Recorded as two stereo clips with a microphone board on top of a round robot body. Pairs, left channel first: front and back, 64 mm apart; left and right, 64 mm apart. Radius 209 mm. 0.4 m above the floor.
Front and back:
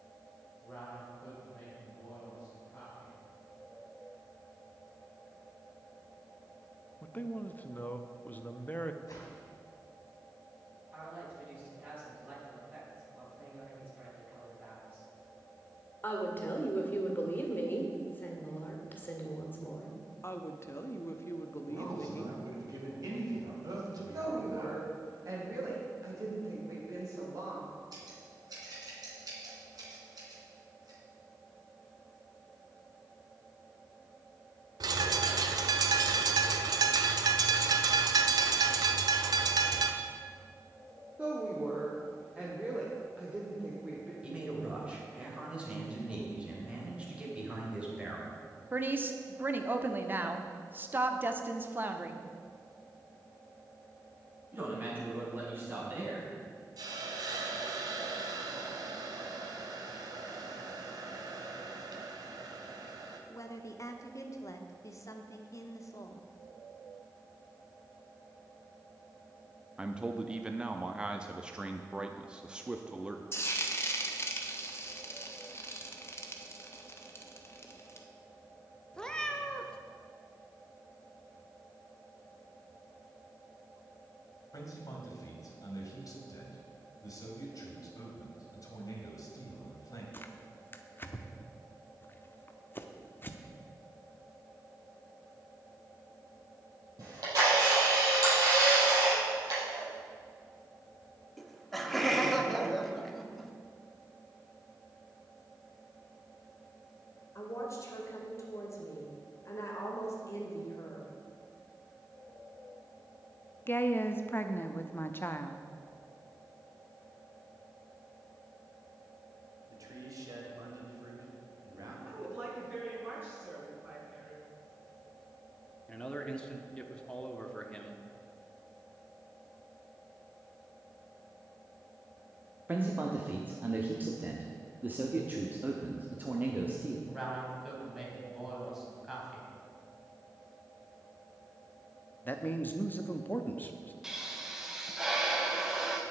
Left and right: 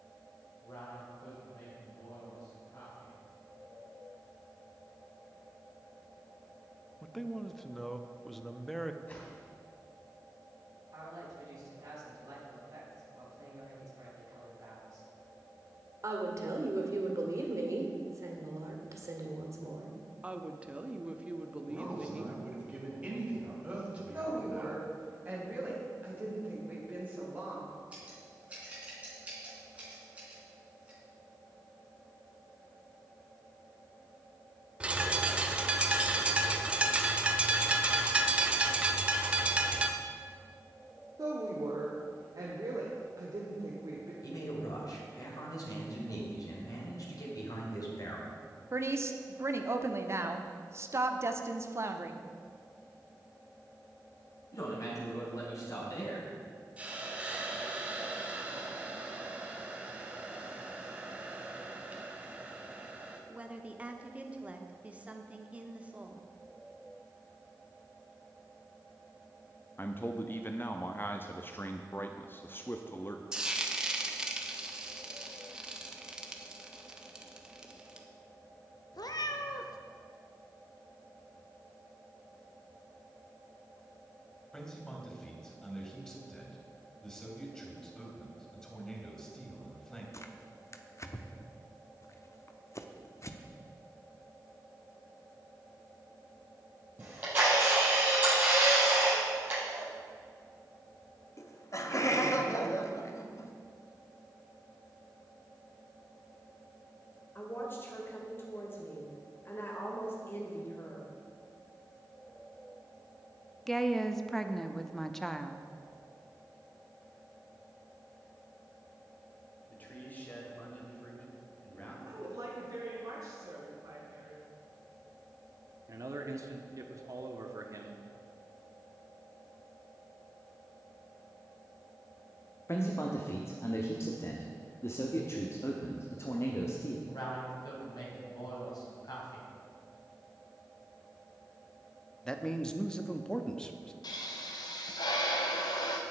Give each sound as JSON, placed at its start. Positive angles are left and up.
{"t": 0.6, "sound": "a man speaking", "azimuth_deg": 70, "distance_m": 2.5}
{"t": 7.0, "sound": "a man speaking", "azimuth_deg": 10, "distance_m": 0.9}
{"t": 9.1, "sound": "a whoosh", "azimuth_deg": 30, "distance_m": 3.0}
{"t": 10.9, "sound": "a man speaking", "azimuth_deg": -120, "distance_m": 5.5}
{"t": 16.0, "sound": "a woman speaking", "azimuth_deg": -60, "distance_m": 2.0}
{"t": 20.2, "sound": "a woman speaking", "azimuth_deg": -25, "distance_m": 1.2}
{"t": 21.7, "sound": "a man speaking", "azimuth_deg": -160, "distance_m": 3.0}
{"t": 24.1, "sound": "a woman speaking", "azimuth_deg": -150, "distance_m": 4.0}
{"t": 27.9, "sound": "scissors", "azimuth_deg": -160, "distance_m": 3.0}
{"t": 34.8, "sound": "a bird", "azimuth_deg": -165, "distance_m": 0.7}
{"t": 41.2, "sound": "a woman speaking", "azimuth_deg": -110, "distance_m": 1.7}
{"t": 44.2, "sound": "a man speaking", "azimuth_deg": 110, "distance_m": 3.0}
{"t": 48.7, "sound": "a woman speaking", "azimuth_deg": -125, "distance_m": 1.2}
{"t": 54.5, "sound": "a man speaking", "azimuth_deg": 120, "distance_m": 4.0}
{"t": 56.8, "sound": "a hiss", "azimuth_deg": -160, "distance_m": 0.9}
{"t": 63.3, "sound": "a woman speaking", "azimuth_deg": -25, "distance_m": 1.4}
{"t": 69.8, "sound": "a man speaking", "azimuth_deg": 115, "distance_m": 0.9}
{"t": 73.3, "sound": "frying", "azimuth_deg": -15, "distance_m": 1.6}
{"t": 78.9, "sound": "a cat meowing", "azimuth_deg": 80, "distance_m": 0.8}
{"t": 84.5, "sound": "a man speaking", "azimuth_deg": 15, "distance_m": 2.5}
{"t": 90.1, "sound": "tearing paper", "azimuth_deg": 55, "distance_m": 0.9}
{"t": 97.0, "sound": "a camera shutter", "azimuth_deg": -155, "distance_m": 5.0}
{"t": 101.4, "sound": "laughter", "azimuth_deg": 85, "distance_m": 1.6}
{"t": 107.3, "sound": "a woman speaking", "azimuth_deg": 40, "distance_m": 2.0}
{"t": 113.7, "sound": "a woman speaking", "azimuth_deg": 10, "distance_m": 0.9}
{"t": 119.7, "sound": "a man speaking", "azimuth_deg": 150, "distance_m": 2.5}
{"t": 122.0, "sound": "a woman speaking", "azimuth_deg": -120, "distance_m": 5.0}
{"t": 125.9, "sound": "a man speaking", "azimuth_deg": -75, "distance_m": 1.4}
{"t": 132.7, "sound": "a man speaking", "azimuth_deg": 125, "distance_m": 1.2}
{"t": 137.1, "sound": "a man speaking", "azimuth_deg": 95, "distance_m": 3.5}
{"t": 142.2, "sound": "a man speaking", "azimuth_deg": 25, "distance_m": 1.1}
{"t": 144.0, "sound": "a pop", "azimuth_deg": 95, "distance_m": 0.7}